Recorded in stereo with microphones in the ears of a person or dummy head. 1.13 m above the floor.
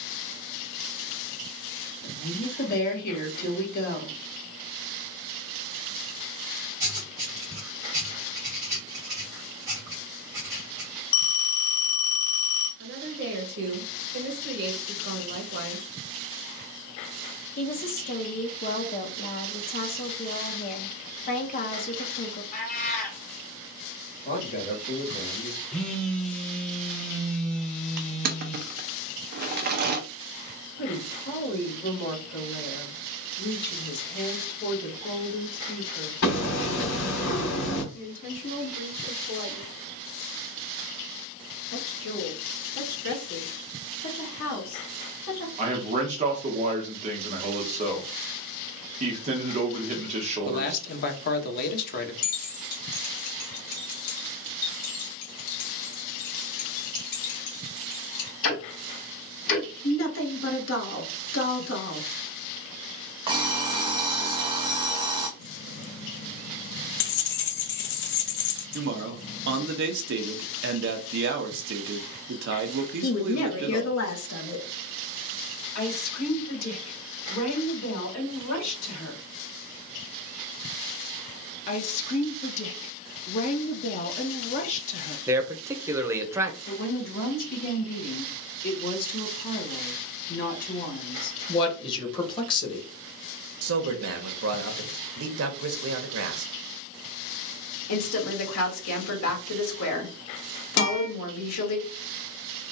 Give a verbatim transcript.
Leave the bear here till we go. Another day or two, and Mister Yates was gone likewise. He was a sturdy, well-built lad with tousled yellow hair, frank eyes with a twinkle. I'd better food, Randy. Pretty Polly, remarked the lamb, reaching his hands toward the golden speaker. An intentional breach of politeness. Such jewels, such dresses, such a house, such a... I have wrenched off the wires and things, and I hold it so. He extended it over the hypnotist's shoulder. The last and by far the latest writer. Nothing but a doll. Doll, doll. Tomorrow, on the day stated, and at the hour stated, the tide will peacefully lift it up. He would never hear the last of it. I screamed for Dick, rang the bell, and rushed to her. I screamed for Dick, rang the bell, and rushed to her. They are particularly attractive. But when the drums began beating, it was to a parley, not to arms. What is your perplexity? Sobered man was brought up and leaped out briskly on the grass. Instantly the crowd scampered back to the square, followed more leisurely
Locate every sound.
2.0 s a woman speaking: 55° left (ahead or behind), 1.8 m
6.8 s writing: 15° right (ahead or behind), 1.6 m
11.1 s a phone ringing: 60° left (ahead or behind), 1.4 m
12.8 s a woman speaking: 50° right (ahead or behind), 0.9 m
17.6 s a woman speaking: 40° left (ahead or behind), 0.8 m
22.5 s a cat meowing: 50° left (ahead or behind), 1.1 m
24.2 s a man speaking: 45° left (ahead or behind), 2 m
25.7 s a phone buzzing: 10° left (ahead or behind), 0.7 m
28.0 s crushing: 55° right (ahead or behind), 0.6 m
30.8 s a woman speaking: 60° left (ahead or behind), 1.8 m
36.2 s hammering: 70° left (ahead or behind), 2 m
37.9 s a woman speaking: 70° left (ahead or behind), 1.8 m
41.7 s a woman speaking: 80° left, 1.3 m
45.6 s a man speaking: 40° right (ahead or behind), 1.0 m
50.5 s a man speaking: 60° left (ahead or behind), 0.9 m
52.2 s keys jangling: 55° left (ahead or behind), 1.7 m
58.4 s ticking: 75° left (ahead or behind), 2.5 m
59.8 s a woman speaking: 65° left (ahead or behind), 1.2 m
63.3 s an alarm clock: 30° right (ahead or behind), 0.6 m
65.4 s keys jangling: 50° left (ahead or behind), 0.8 m
68.7 s a man speaking: 70° right (ahead or behind), 0.7 m
73.0 s a woman speaking: 75° left (ahead or behind), 1.1 m
75.8 s a woman speaking: 75° left (ahead or behind), 2.5 m
81.7 s a woman speaking: 45° left (ahead or behind), 0.6 m
85.3 s a man speaking: 10° right (ahead or behind), 0.6 m
86.7 s a woman speaking: 60° left (ahead or behind), 1.5 m
91.5 s a man speaking: 30° left (ahead or behind), 1.1 m
93.6 s a man speaking: 75° right (ahead or behind), 0.8 m
97.9 s a woman speaking: 85° left, 1.7 m
100.8 s a guitar: 70° left (ahead or behind), 1.5 m